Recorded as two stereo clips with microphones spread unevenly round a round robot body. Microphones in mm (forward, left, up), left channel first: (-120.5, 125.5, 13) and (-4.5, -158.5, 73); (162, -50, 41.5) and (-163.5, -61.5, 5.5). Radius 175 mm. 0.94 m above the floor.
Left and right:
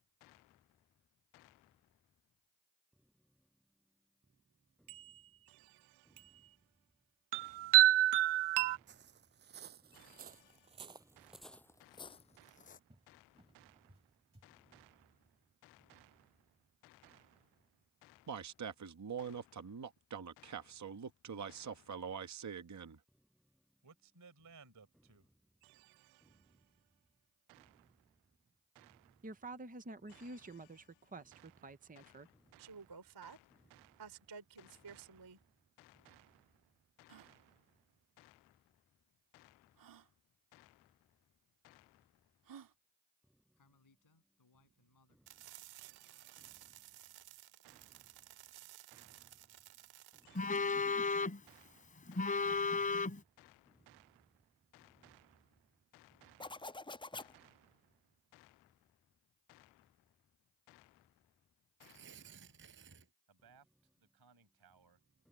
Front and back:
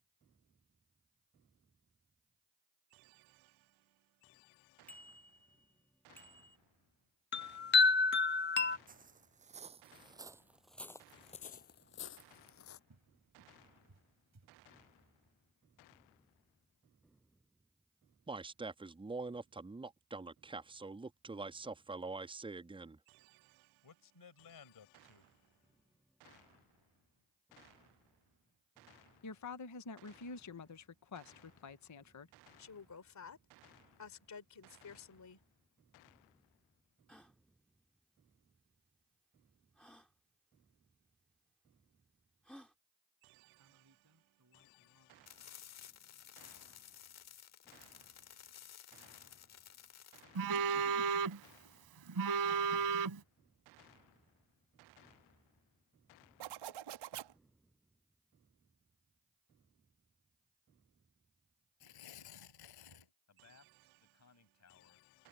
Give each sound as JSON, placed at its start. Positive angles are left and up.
{"t": 4.9, "sound": "a bicycle bell", "azimuth_deg": -85}
{"t": 7.3, "sound": "a chime", "azimuth_deg": -60}
{"t": 8.9, "sound": "footsteps", "azimuth_deg": -110}
{"t": 12.9, "sound": "a cupboard door", "azimuth_deg": -140}
{"t": 18.3, "sound": "a man speaking", "azimuth_deg": -105}
{"t": 23.8, "sound": "a man speaking", "azimuth_deg": -20}
{"t": 29.2, "sound": "a woman speaking", "azimuth_deg": 0}
{"t": 32.6, "sound": "a woman speaking", "azimuth_deg": -35}
{"t": 37.1, "sound": "a gasp", "azimuth_deg": -85}
{"t": 43.6, "sound": "a man speaking", "azimuth_deg": 135}
{"t": 45.3, "sound": "frying", "azimuth_deg": -40}
{"t": 50.4, "sound": "a phone buzzing", "azimuth_deg": 180}
{"t": 56.4, "sound": "a zipper", "azimuth_deg": -170}
{"t": 61.8, "sound": "tearing paper", "azimuth_deg": -10}
{"t": 63.3, "sound": "a man speaking", "azimuth_deg": -40}